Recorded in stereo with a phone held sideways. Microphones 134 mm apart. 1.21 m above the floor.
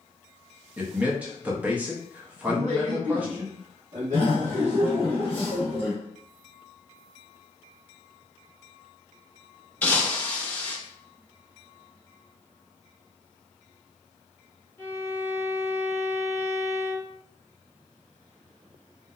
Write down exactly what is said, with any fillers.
Admit the basic, fundamental question. And then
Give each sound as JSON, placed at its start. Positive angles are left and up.
{"t": 0.8, "sound": "a man speaking", "side_deg": -10, "distance_m": 0.6}
{"t": 2.5, "sound": "a man speaking", "side_deg": -60, "distance_m": 1.3}
{"t": 4.1, "sound": "laughter", "side_deg": 40, "distance_m": 0.8}
{"t": 9.8, "sound": "breaking glass", "side_deg": 10, "distance_m": 1.1}
{"t": 14.8, "sound": "a violin", "side_deg": 15, "distance_m": 0.8}